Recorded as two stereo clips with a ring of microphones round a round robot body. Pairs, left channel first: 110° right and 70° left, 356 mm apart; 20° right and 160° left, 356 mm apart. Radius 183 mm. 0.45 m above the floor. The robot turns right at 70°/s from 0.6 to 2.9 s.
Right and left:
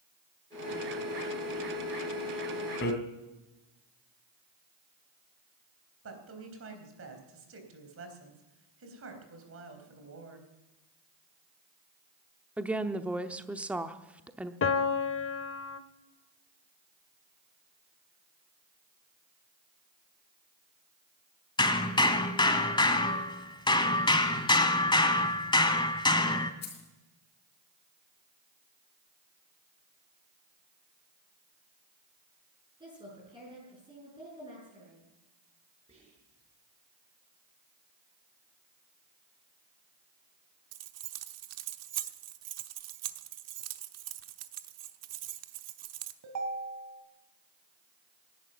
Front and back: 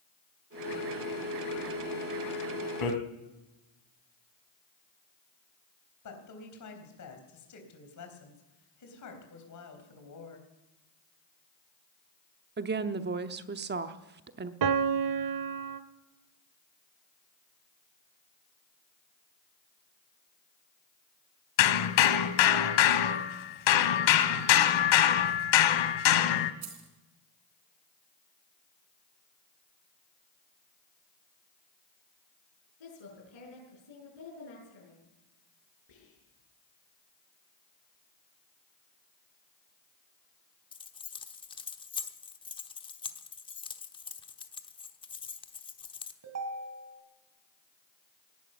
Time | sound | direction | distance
2.8 | hammering | 55° right | 2.5 m
6.0 | a woman speaking | 15° left | 3.5 m
12.6 | a woman speaking | 150° left | 0.8 m
14.6 | a piano | 170° right | 0.9 m
21.6 | hammering | 35° right | 1.2 m
26.6 | keys jangling | 175° right | 4 m
32.8 | a woman speaking | 10° right | 6 m
35.9 | whispering | 5° right | 6.5 m
40.7 | keys jangling | 50° left | 1.0 m
46.2 | a ringtone | 110° left | 2.5 m